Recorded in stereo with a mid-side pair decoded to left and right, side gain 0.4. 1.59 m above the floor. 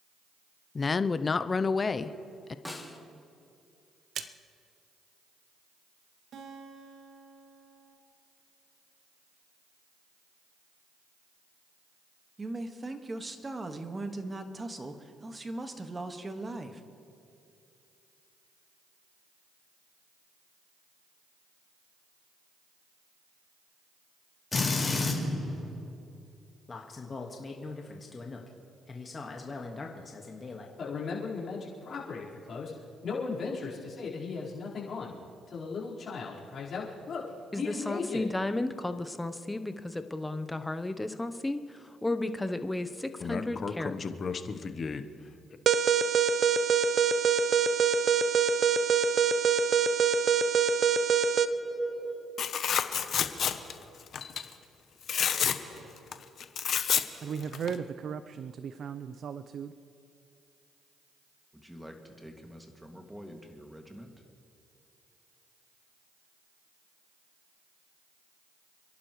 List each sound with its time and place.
0.8 s a woman speaking: 40° left, 0.6 m
2.6 s a snare drum: 10° left, 2.5 m
4.2 s a splash: 60° right, 0.8 m
6.3 s a guitar: 70° right, 2.5 m
12.4 s a man speaking: 20° right, 1.6 m
24.5 s a drill: 25° left, 5 m
26.7 s a man speaking: 40° left, 1.7 m
30.8 s a man speaking: 60° left, 4.5 m
37.5 s a woman speaking: 20° left, 0.9 m
43.2 s a man speaking: 50° left, 1.0 m
45.7 s an alarm: 60° right, 0.7 m
52.4 s tearing paper: 65° left, 0.9 m
57.2 s a man speaking: 55° right, 0.6 m
61.5 s a man speaking: straight ahead, 2.5 m